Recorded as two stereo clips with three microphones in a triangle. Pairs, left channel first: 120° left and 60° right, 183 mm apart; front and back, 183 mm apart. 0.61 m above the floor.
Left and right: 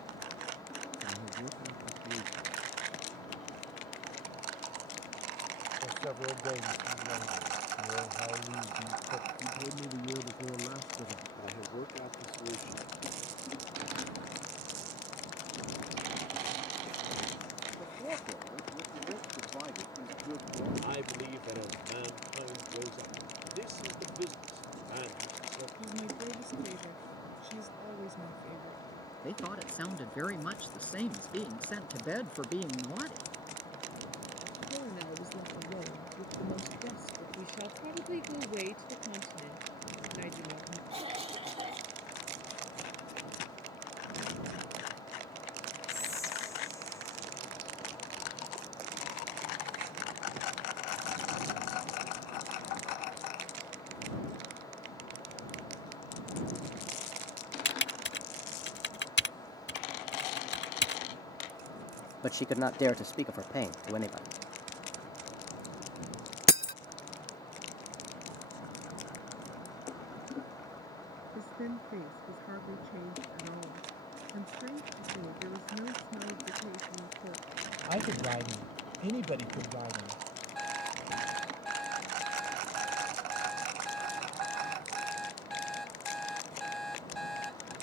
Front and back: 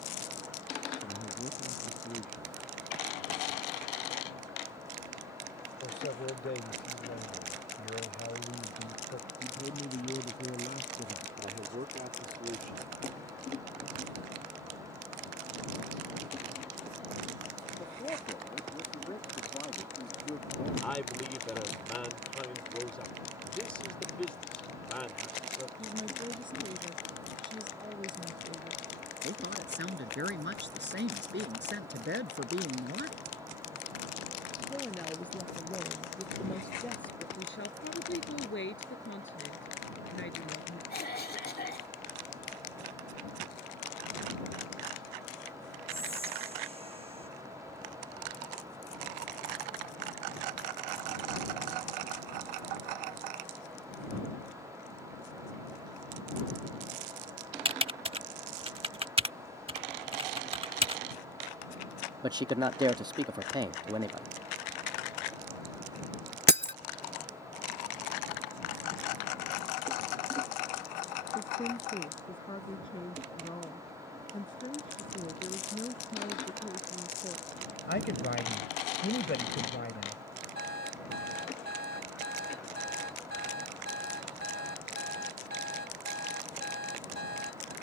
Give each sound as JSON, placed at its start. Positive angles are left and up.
{"t": 1.0, "sound": "a man speaking", "azimuth_deg": -40}
{"t": 5.8, "sound": "a man speaking", "azimuth_deg": 20}
{"t": 9.4, "sound": "a man speaking", "azimuth_deg": 50}
{"t": 11.4, "sound": "a man speaking", "azimuth_deg": 145}
{"t": 17.8, "sound": "a man speaking", "azimuth_deg": 20}
{"t": 20.8, "sound": "a man speaking", "azimuth_deg": -85}
{"t": 25.8, "sound": "a woman speaking", "azimuth_deg": -115}
{"t": 29.2, "sound": "a woman speaking", "azimuth_deg": -155}
{"t": 34.6, "sound": "a woman speaking", "azimuth_deg": 85}
{"t": 37.4, "sound": "a woman speaking", "azimuth_deg": -15}
{"t": 40.9, "sound": "a cough", "azimuth_deg": -10}
{"t": 45.9, "sound": "whispering", "azimuth_deg": 180}
{"t": 57.6, "sound": "typing on a keyboard", "azimuth_deg": 120}
{"t": 62.2, "sound": "a man speaking", "azimuth_deg": 160}
{"t": 66.5, "sound": "breaking glass", "azimuth_deg": 150}
{"t": 71.3, "sound": "a woman speaking", "azimuth_deg": -65}
{"t": 77.9, "sound": "a man speaking", "azimuth_deg": -5}
{"t": 80.5, "sound": "an alarm clock", "azimuth_deg": -150}